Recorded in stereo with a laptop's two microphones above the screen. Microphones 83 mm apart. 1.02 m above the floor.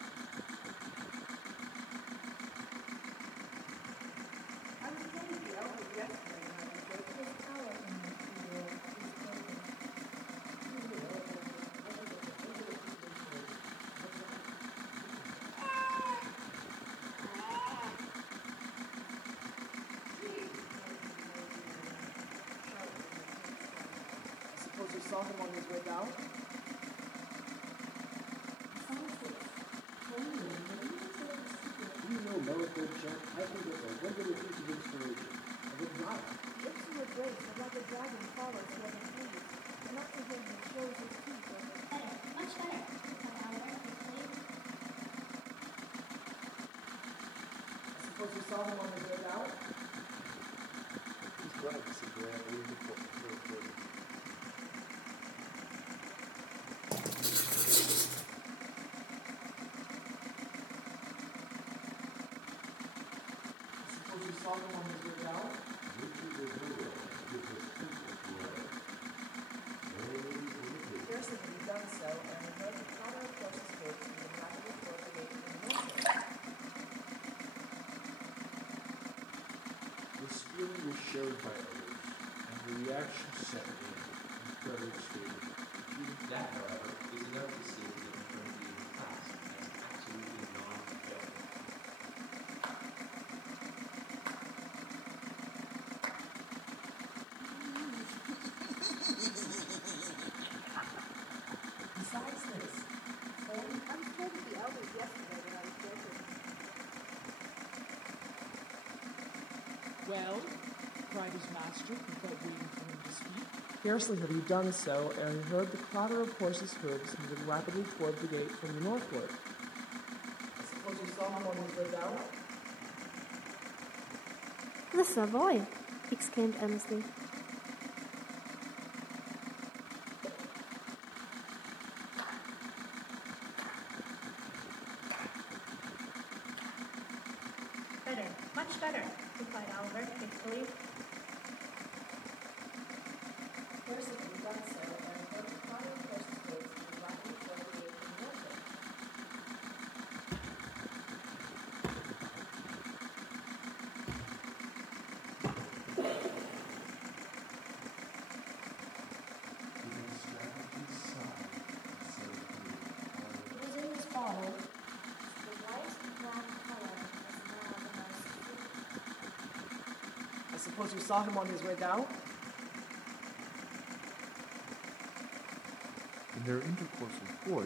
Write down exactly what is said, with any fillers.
You saw him on his way down? You know Melford, Jack, I think it's a wonderful piece of inspiration. A good drive. It's to a grace that like a dragon follows the other trees, and not to him who shows his teeth over it. Better, much better. But our work is clear. I suppose you saw him on his way down? He's glad to see Grant leave the court for a quarter. You saw him on his way down? Scarcely had he done so, and he heard the clatter of horses' hoofs and the rapid report of the gate from the north. This feeling was shared by others, and the reaction set in, and Frederick stated, that, however, is enough to see that the fraternity in class as absolutely non-objective. Besides this, um, I was told to the elders yesterday that I was joking. Well, cried his master, without waiting for him to speak. Scarcely had he done so, ere he heard the clatter of horses' hoofs moving rapidly toward the gate from the northward. I suppose you saw him on his way down? The Savoy! Exclaimed Ernestine. Better, much better, replied Albert hastily. First, it had done so, and heard the clatter of horses' hoofs and rapidly toward the gate from the northward. It was in his bottle. The white and black color is now the most frequent. I suppose you saw him on his way down? In their intercourse with Boyd,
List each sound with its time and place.
4.8 s a woman speaking: 20° right (ahead or behind), 5.5 m
7.2 s a woman speaking: 15° left (ahead or behind), 5 m
10.6 s a man speaking: 75° right (ahead or behind), 5 m
15.5 s a cat meowing: 15° right (ahead or behind), 2.0 m
20.1 s a woman speaking: 25° right (ahead or behind), 4.5 m
24.5 s a woman speaking: 45° right (ahead or behind), 1.9 m
28.7 s a woman speaking: 40° right (ahead or behind), 9.5 m
32.0 s a man speaking: 25° right (ahead or behind), 2.5 m
36.5 s a woman speaking: 55° right (ahead or behind), 1.2 m
41.9 s a woman speaking: 75° right (ahead or behind), 6 m
47.9 s a woman speaking: 60° right (ahead or behind), 4.5 m
51.4 s a man speaking: 10° right (ahead or behind), 3 m
56.9 s writing: 70° right (ahead or behind), 2 m
63.8 s a woman speaking: 85° right, 7.5 m
65.9 s a man speaking: 65° right (ahead or behind), 7.5 m
71.1 s a woman speaking: 30° right (ahead or behind), 5 m
75.7 s dripping: 65° right (ahead or behind), 1.2 m
80.2 s a man speaking: 30° right (ahead or behind), 2.5 m
86.3 s a man speaking: 85° right, 9.5 m
92.6 s a clap: 85° right, 3 m
97.4 s laughter: 35° right (ahead or behind), 2.5 m
102.0 s a woman speaking: 15° left (ahead or behind), 6 m
103.9 s a woman speaking: 50° right (ahead or behind), 2.5 m
110.0 s a woman speaking: 60° right (ahead or behind), 1.0 m
113.8 s a woman speaking: 60° left (ahead or behind), 0.5 m
120.6 s a woman speaking: 10° right (ahead or behind), 5 m
124.9 s a woman speaking: 25° left (ahead or behind), 0.6 m
130.2 s a pop: 10° left (ahead or behind), 3.5 m
132.2 s a clap: 75° right (ahead or behind), 9 m
138.1 s a woman speaking: 20° left (ahead or behind), 4 m
143.9 s a woman speaking: 85° right, 5.5 m
150.3 s a thud: 35° right (ahead or behind), 3.5 m
155.9 s a cough: 75° right (ahead or behind), 0.8 m
159.8 s a man speaking: 80° right, 8.5 m
163.5 s a woman speaking: 20° right (ahead or behind), 7.5 m
165.4 s a woman speaking: 50° right (ahead or behind), 4.5 m
170.5 s a woman speaking: 10° right (ahead or behind), 1.9 m
176.3 s a man speaking: 20° right (ahead or behind), 0.6 m